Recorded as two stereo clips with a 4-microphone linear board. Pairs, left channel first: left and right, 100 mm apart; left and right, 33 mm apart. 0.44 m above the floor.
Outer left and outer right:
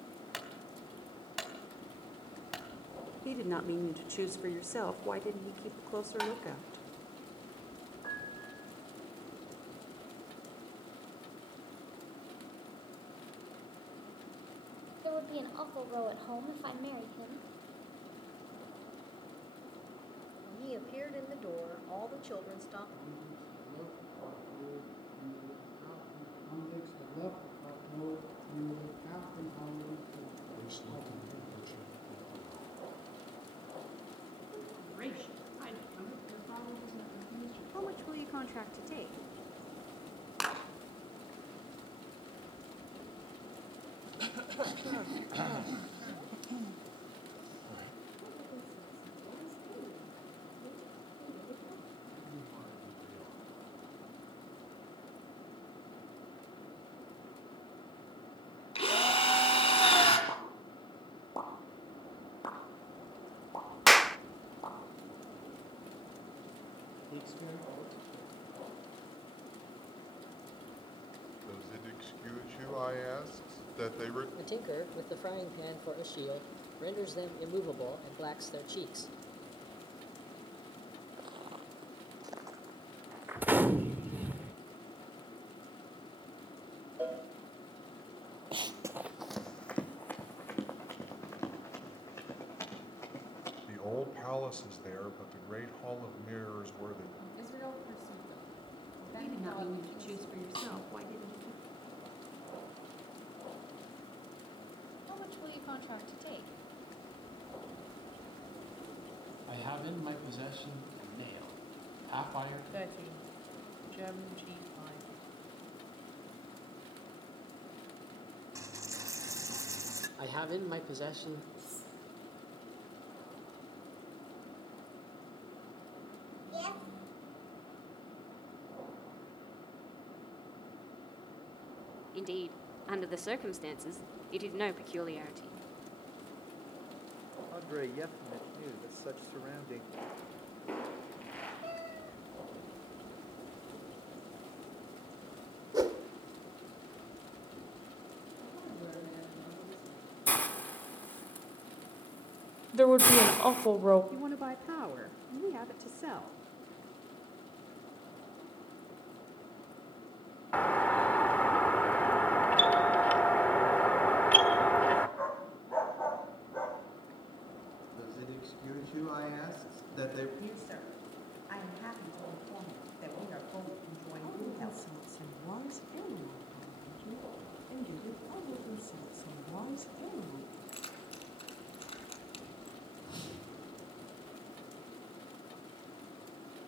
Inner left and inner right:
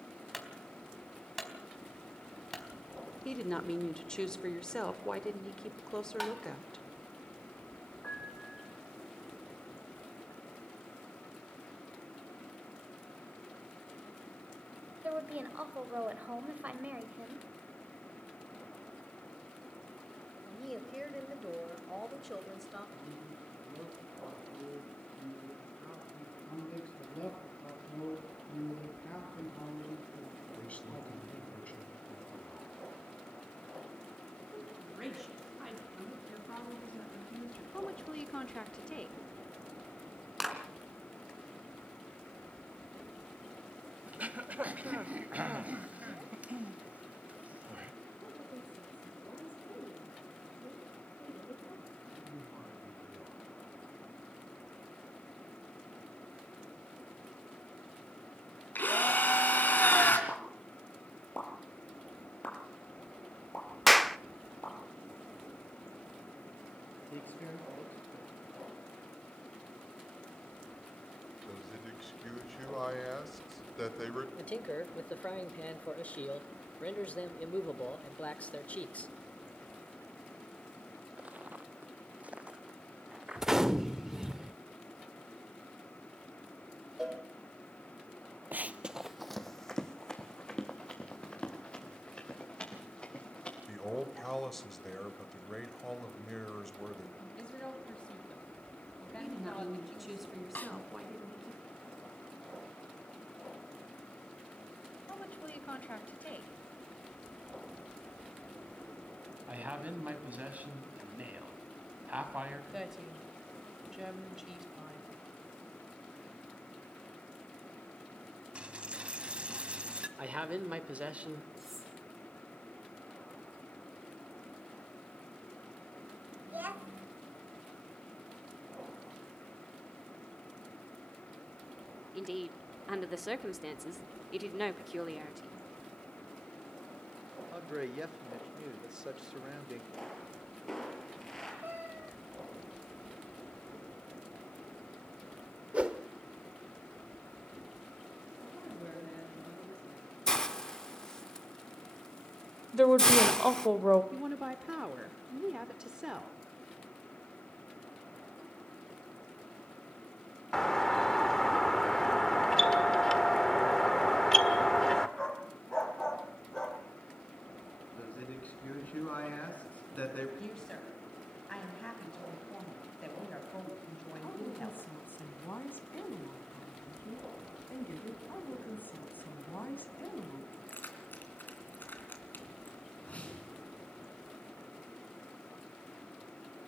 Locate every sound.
0.3 s a clunk: centre (ahead or behind), 4 m
3.2 s a woman speaking: 25° left (ahead or behind), 1.4 m
6.2 s tapping: centre (ahead or behind), 2.5 m
8.0 s a piano: 45° left (ahead or behind), 5.5 m
15.0 s a woman speaking: 55° right (ahead or behind), 1.6 m
20.4 s a woman speaking: 5° left (ahead or behind), 1.8 m
22.9 s a man speaking: 45° right (ahead or behind), 4.5 m
26.5 s a man speaking: 35° left (ahead or behind), 7.5 m
30.6 s a man speaking: 45° left (ahead or behind), 3.5 m
34.5 s a woman speaking: 10° right (ahead or behind), 3.5 m
36.3 s a woman speaking: 55° left (ahead or behind), 6.5 m
37.7 s a woman speaking: 25° left (ahead or behind), 1.0 m
40.4 s a clap: 5° right (ahead or behind), 3.5 m
44.1 s throat clearing: 50° right (ahead or behind), 0.9 m
48.2 s a woman speaking: 80° left, 8 m
52.0 s a man speaking: 20° right (ahead or behind), 5 m
58.8 s a drill: 70° left (ahead or behind), 3 m
60.3 s a pop: 45° left (ahead or behind), 4 m
63.9 s a clap: centre (ahead or behind), 0.6 m
67.1 s a man speaking: 60° left (ahead or behind), 8.5 m
71.5 s a man speaking: 5° left (ahead or behind), 1.9 m
74.4 s a man speaking: 45° left (ahead or behind), 1.3 m
81.2 s footsteps: 40° right (ahead or behind), 1.0 m; by 84.4 s 20° right (ahead or behind), 4.5 m
83.4 s a gunshot: 20° right (ahead or behind), 0.7 m
87.0 s a cowbell: 15° right (ahead or behind), 6.5 m
88.5 s running footsteps: 60° right (ahead or behind), 0.8 m; by 93.6 s 30° left (ahead or behind), 7.5 m
93.7 s a man speaking: 10° left (ahead or behind), 2 m
97.2 s a woman speaking: 30° left (ahead or behind), 2.5 m
99.2 s a woman speaking: 10° right (ahead or behind), 4 m
100.5 s a snare drum: 65° left (ahead or behind), 1.2 m
105.1 s a woman speaking: 50° left (ahead or behind), 1.9 m
109.5 s a man speaking: 50° right (ahead or behind), 4 m
112.7 s a woman speaking: 15° right (ahead or behind), 2.5 m
118.5 s a dropped coin: 35° right (ahead or behind), 1.3 m
120.2 s a man speaking: 45° right (ahead or behind), 1.5 m
121.6 s cutlery clinking: 5° right (ahead or behind), 9.5 m
126.5 s a child speaking: 70° right (ahead or behind), 1.2 m
132.1 s a woman speaking: 5° right (ahead or behind), 0.8 m
137.5 s a man speaking: 25° right (ahead or behind), 1.0 m
139.9 s a pop: 15° left (ahead or behind), 7.5 m
141.6 s a cat meowing: 80° right, 3.5 m
145.7 s a whoosh: 40° right (ahead or behind), 1.4 m
148.4 s a woman speaking: 40° left (ahead or behind), 8 m
150.3 s a hiss: 15° left (ahead or behind), 1.0 m
152.7 s a woman speaking: 5° left (ahead or behind), 1.4 m
154.1 s a woman speaking: 25° right (ahead or behind), 1.1 m
160.5 s a doorbell: 15° left (ahead or behind), 1.4 m
165.2 s a dog barking: 20° left (ahead or behind), 6 m
168.0 s a man speaking: 50° left (ahead or behind), 6 m
170.4 s a woman speaking: 25° left (ahead or behind), 3.5 m
174.2 s a woman speaking: 75° left (ahead or behind), 3 m
178.3 s a woman speaking: 65° left (ahead or behind), 3.5 m
180.5 s keys jangling: 70° left (ahead or behind), 3 m
183.0 s a whoosh: 45° left (ahead or behind), 6 m